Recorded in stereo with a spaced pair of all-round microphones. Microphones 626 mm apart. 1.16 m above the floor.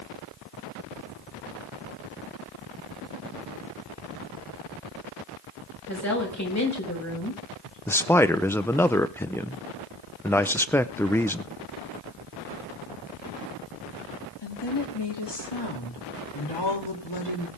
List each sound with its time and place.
5.9 s a woman speaking: 25° left (ahead or behind), 6.5 m
7.9 s a man speaking: 5° left (ahead or behind), 0.8 m
14.4 s a woman speaking: 40° left (ahead or behind), 3 m